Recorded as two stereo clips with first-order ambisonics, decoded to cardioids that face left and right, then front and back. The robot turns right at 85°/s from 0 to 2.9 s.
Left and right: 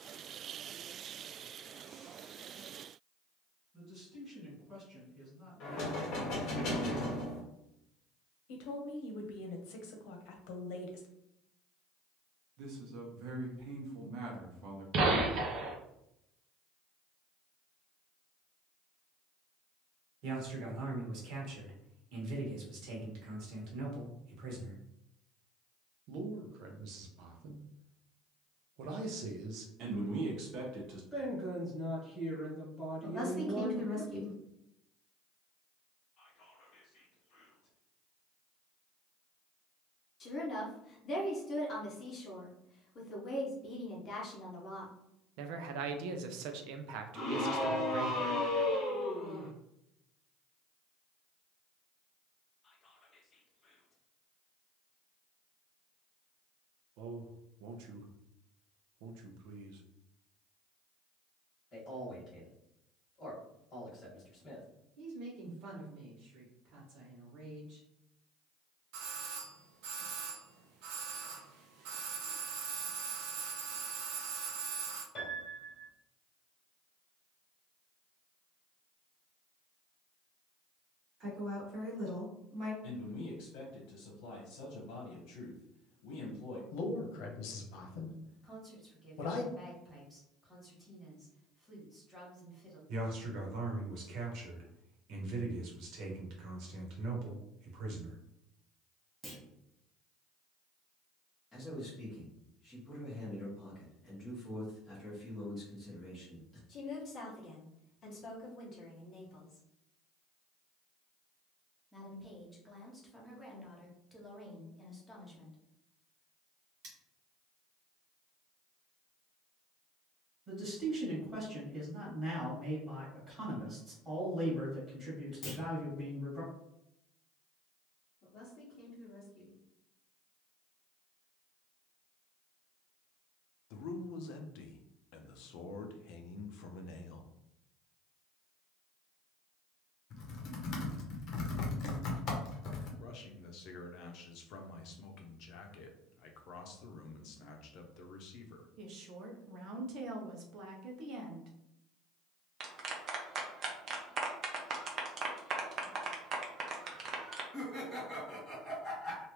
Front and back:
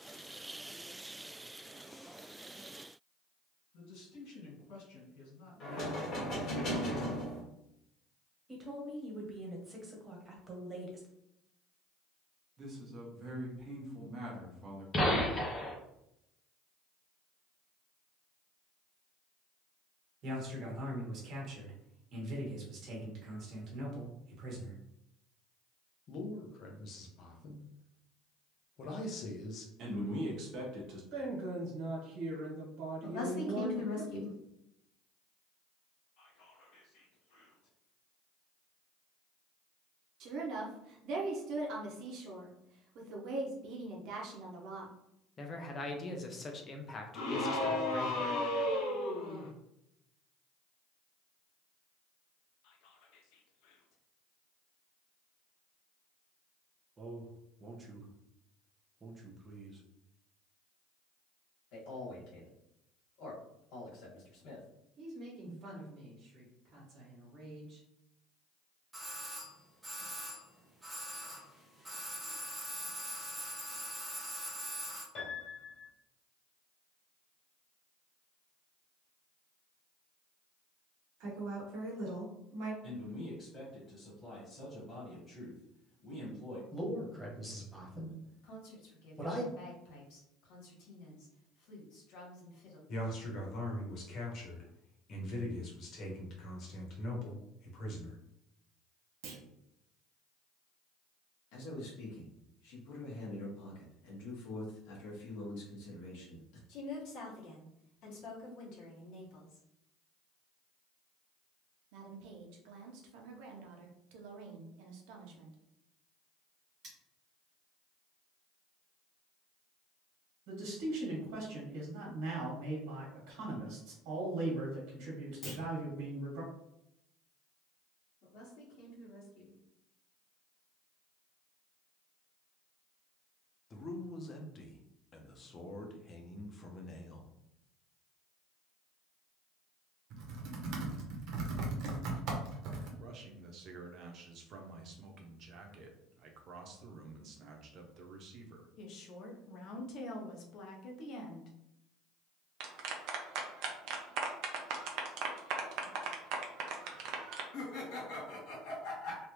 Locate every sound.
3.7 s a man speaking: 15° right, 1.9 m
5.6 s knocking: 50° left, 1.3 m
8.5 s a woman speaking: 105° left, 0.8 m
12.6 s a man speaking: 110° right, 1.0 m
14.9 s a gunshot: 65° right, 0.6 m
20.2 s a man speaking: 125° right, 1.2 m
26.1 s a man speaking: 55° right, 0.5 m
29.8 s a man speaking: 135° right, 1.1 m
31.1 s a woman speaking: 175° right, 1.4 m
33.0 s a woman speaking: 10° right, 1.9 m
36.2 s whispering: 30° left, 0.8 m
40.2 s a woman speaking: 150° left, 0.7 m
45.4 s a man speaking: 70° right, 0.5 m
47.1 s a scream: 25° left, 1.0 m
52.6 s whispering: 20° left, 0.7 m
57.0 s a man speaking: 105° right, 0.7 m
61.7 s a man speaking: 30° left, 1.6 m
65.0 s a woman speaking: 120° right, 1.2 m
68.9 s a doorbell: 95° right, 0.7 m
75.2 s a piano: 35° left, 1.9 m
81.2 s a woman speaking: 145° right, 1.1 m
82.8 s a man speaking: 75° left, 1.0 m
86.7 s a man speaking: 90° left, 0.9 m
88.4 s a woman speaking: 5° right, 1.9 m
92.9 s a man speaking: 50° right, 1.1 m
99.2 s a clunk: 170° right, 0.8 m
101.5 s a man speaking: 10° left, 1.2 m
106.7 s a woman speaking: 30° left, 1.3 m
111.9 s a woman speaking: straight behind, 0.8 m
116.8 s cutlery clinking: 110° right, 1.9 m
120.5 s a man speaking: 170° right, 1.3 m
125.4 s a clunk: 60° left, 1.2 m
128.2 s a woman speaking: 30° left, 1.3 m
133.7 s a man speaking: 65° left, 0.6 m
140.1 s typing on a keyboard: 140° left, 0.7 m
143.0 s a man speaking: 130° left, 0.6 m
148.8 s a woman speaking: 45° right, 0.7 m
152.6 s a clap: 150° right, 0.6 m
157.5 s laughter: 10° right, 1.9 m